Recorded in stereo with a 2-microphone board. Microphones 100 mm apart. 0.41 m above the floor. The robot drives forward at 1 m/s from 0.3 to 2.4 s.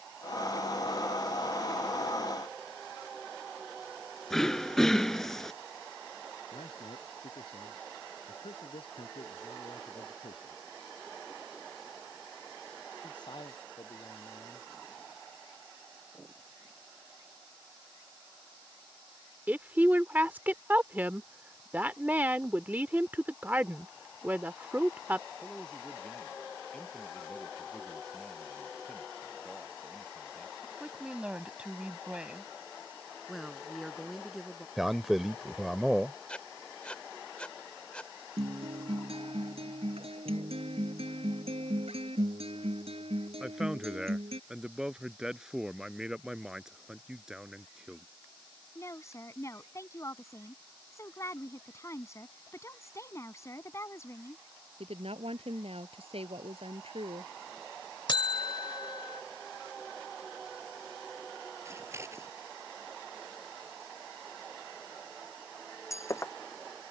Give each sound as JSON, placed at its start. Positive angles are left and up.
{"t": 4.3, "sound": "throat clearing", "side_deg": 5}
{"t": 6.5, "sound": "a man speaking", "side_deg": 75}
{"t": 13.0, "sound": "a man speaking", "side_deg": 50}
{"t": 19.5, "sound": "a woman speaking", "side_deg": -20}
{"t": 25.4, "sound": "a man speaking", "side_deg": 5}
{"t": 30.6, "sound": "a woman speaking", "side_deg": -10}
{"t": 33.3, "sound": "a woman speaking", "side_deg": 0}
{"t": 34.8, "sound": "a man speaking", "side_deg": -5}
{"t": 36.3, "sound": "writing", "side_deg": 10}
{"t": 38.4, "sound": "a guitar", "side_deg": -80}
{"t": 43.4, "sound": "a man speaking", "side_deg": -5}
{"t": 48.8, "sound": "a woman speaking", "side_deg": 30}
{"t": 54.8, "sound": "a woman speaking", "side_deg": -75}
{"t": 58.1, "sound": "a buzzer", "side_deg": 50}
{"t": 61.6, "sound": "scissors", "side_deg": -25}
{"t": 65.9, "sound": "breaking glass", "side_deg": 30}